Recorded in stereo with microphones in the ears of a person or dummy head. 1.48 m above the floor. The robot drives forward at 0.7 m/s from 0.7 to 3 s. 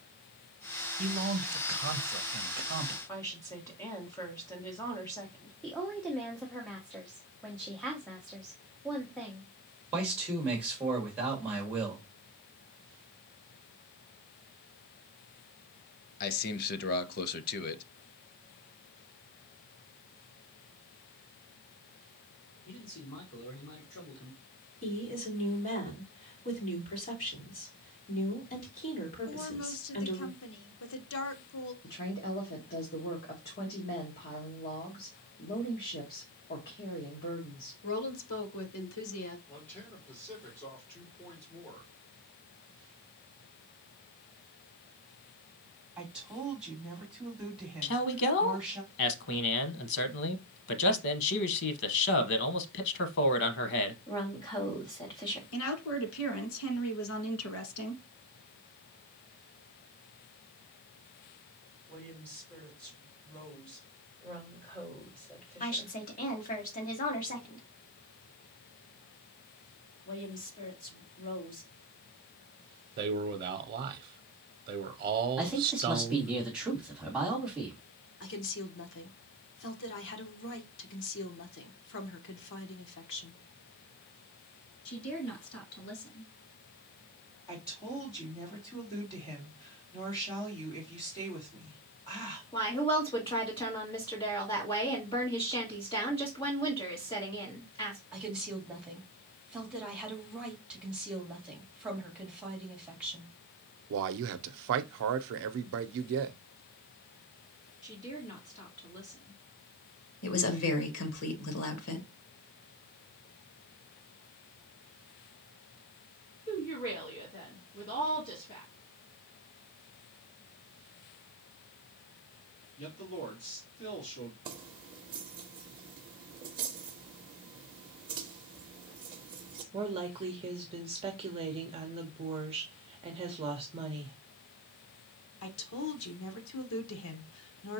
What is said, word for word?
He longed for conflict and combat. I should say to Anne first, and his honor second. He only demands of her masters, when she has masters, one thing. Twice two makes four without my will. I seemed to draw closer to it. He didn't see Michael, or he might have troubled him. He is a new man, with new perceptions, new and keener purposes. Foremost of and the a company, with a dark gold... The trained elephant does the work of twenty men piling logs, loading ships, or carrying burdens. Roland spoke with enthusiasm. Montana Pacific's off two points more. I told you never to allude to him. Shall we go? Asked Queen Anne, uncertainly. But just then she received a shove that almost pitched her forward on her head. Rum Cove, said Fisher. In outward appearance, Henry was uninteresting. William's spirits rose. Rum Cove, said Fisher. I should say to Anne first, and his honor second. William's spirits rose. They were without life. They were all I think stone. This must be near the truth of her biography. I concealed nothing. Felt that I had a right to conceal nothing from her confiding affection. She dared not stop to listen. I told you never to allude to him, nor shall you if you stay with me. Ah. Why, who else would try to turn on Mister Darrell that way and burn his shanties down just when winter is setting in? Asked. I concealed nothing. Felt that I had a right to conceal nothing from her confiding affection. Why, you have to fight hard for every bite you get. She dared not stop to listen. It was a very complete little outfit. To Euralia, then, with all dispatch. Yet the Lord still showed... More likely he has been speculating on the Bourge and has lost money. I told you never to allude to him, nor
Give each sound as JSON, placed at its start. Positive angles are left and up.
{"t": 1.0, "sound": "a man speaking", "side_deg": -35, "distance_m": 1.1}
{"t": 3.1, "sound": "a woman speaking", "side_deg": 15, "distance_m": 1.5}
{"t": 5.6, "sound": "a woman speaking", "side_deg": 5, "distance_m": 0.9}
{"t": 9.9, "sound": "a man speaking", "side_deg": -5, "distance_m": 1.6}
{"t": 16.2, "sound": "a man speaking", "side_deg": 50, "distance_m": 0.6}
{"t": 22.6, "sound": "a man speaking", "side_deg": 55, "distance_m": 2.0}
{"t": 24.8, "sound": "a woman speaking", "side_deg": 45, "distance_m": 3.0}
{"t": 29.3, "sound": "a woman speaking", "side_deg": 75, "distance_m": 0.8}
{"t": 31.8, "sound": "a woman speaking", "side_deg": 50, "distance_m": 1.2}
{"t": 37.8, "sound": "a woman speaking", "side_deg": 80, "distance_m": 1.2}
{"t": 39.5, "sound": "a man speaking", "side_deg": 15, "distance_m": 4.0}
{"t": 46.0, "sound": "a woman speaking", "side_deg": -5, "distance_m": 3.0}
{"t": 47.8, "sound": "a man speaking", "side_deg": 60, "distance_m": 0.9}
{"t": 54.1, "sound": "a woman speaking", "side_deg": 25, "distance_m": 1.9}
{"t": 55.5, "sound": "a woman speaking", "side_deg": 75, "distance_m": 1.5}
{"t": 61.9, "sound": "a woman speaking", "side_deg": 10, "distance_m": 4.5}
{"t": 64.2, "sound": "a woman speaking", "side_deg": 10, "distance_m": 4.5}
{"t": 65.6, "sound": "a woman speaking", "side_deg": 45, "distance_m": 1.1}
{"t": 70.0, "sound": "a woman speaking", "side_deg": 45, "distance_m": 1.8}
{"t": 73.0, "sound": "a man speaking", "side_deg": -50, "distance_m": 0.6}
{"t": 75.4, "sound": "a man speaking", "side_deg": -5, "distance_m": 2.5}
{"t": 78.2, "sound": "a woman speaking", "side_deg": 65, "distance_m": 1.1}
{"t": 84.8, "sound": "a woman speaking", "side_deg": 90, "distance_m": 1.8}
{"t": 87.5, "sound": "a woman speaking", "side_deg": 25, "distance_m": 2.5}
{"t": 92.5, "sound": "a woman speaking", "side_deg": 30, "distance_m": 1.9}
{"t": 98.1, "sound": "a woman speaking", "side_deg": -5, "distance_m": 2.5}
{"t": 103.9, "sound": "a man speaking", "side_deg": -70, "distance_m": 0.6}
{"t": 107.8, "sound": "a woman speaking", "side_deg": 35, "distance_m": 2.0}
{"t": 110.2, "sound": "a woman speaking", "side_deg": 80, "distance_m": 1.2}
{"t": 116.5, "sound": "a woman speaking", "side_deg": 40, "distance_m": 2.0}
{"t": 122.8, "sound": "a man speaking", "side_deg": 45, "distance_m": 2.5}
{"t": 124.5, "sound": "keys jangling", "side_deg": -25, "distance_m": 0.6}
{"t": 129.7, "sound": "a woman speaking", "side_deg": -25, "distance_m": 0.9}
{"t": 135.4, "sound": "a woman speaking", "side_deg": 80, "distance_m": 0.8}